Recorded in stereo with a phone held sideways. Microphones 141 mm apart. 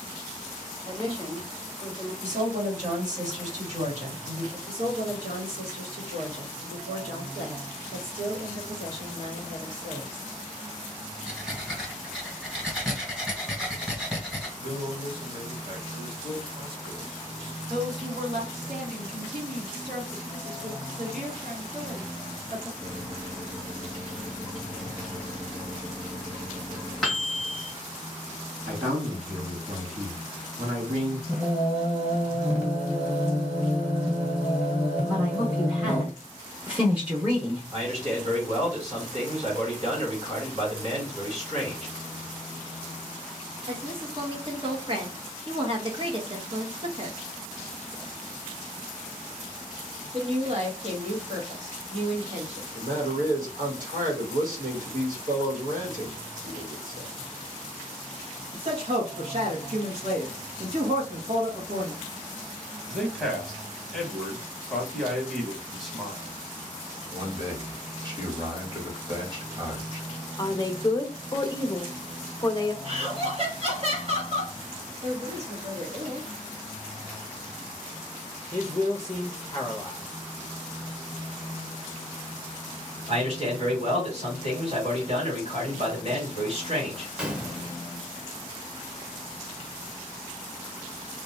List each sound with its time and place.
0.8 s a woman speaking: 45° right (ahead or behind), 1.7 m
2.2 s a woman speaking: 55° right (ahead or behind), 1.8 m
4.7 s a woman speaking: 70° right (ahead or behind), 1.1 m
11.3 s breathing: 5° right (ahead or behind), 1.5 m
14.6 s a man speaking: 35° right (ahead or behind), 1.3 m
17.7 s a woman speaking: 55° right (ahead or behind), 2.0 m
22.8 s a microwave: centre (ahead or behind), 1.2 m
28.7 s a man speaking: 55° right (ahead or behind), 1.8 m
31.3 s singing: 10° right (ahead or behind), 1.5 m
35.0 s a woman speaking: 5° right (ahead or behind), 0.8 m
37.7 s a man speaking: 55° right (ahead or behind), 1.9 m
43.7 s a woman speaking: 40° right (ahead or behind), 1.0 m
50.0 s a woman speaking: 45° right (ahead or behind), 1.2 m
52.8 s a man speaking: 65° right (ahead or behind), 1.2 m
58.5 s a man speaking: 45° right (ahead or behind), 1.0 m
62.9 s a man speaking: centre (ahead or behind), 1.1 m
67.1 s a man speaking: 30° right (ahead or behind), 1.3 m
70.4 s a woman speaking: 30° left (ahead or behind), 0.6 m
72.8 s laughter: 45° right (ahead or behind), 1.2 m
75.0 s a woman speaking: 50° right (ahead or behind), 1.2 m
78.5 s a man speaking: 20° left (ahead or behind), 0.7 m
83.1 s a man speaking: 45° right (ahead or behind), 2.0 m
87.2 s a gunshot: 5° right (ahead or behind), 0.8 m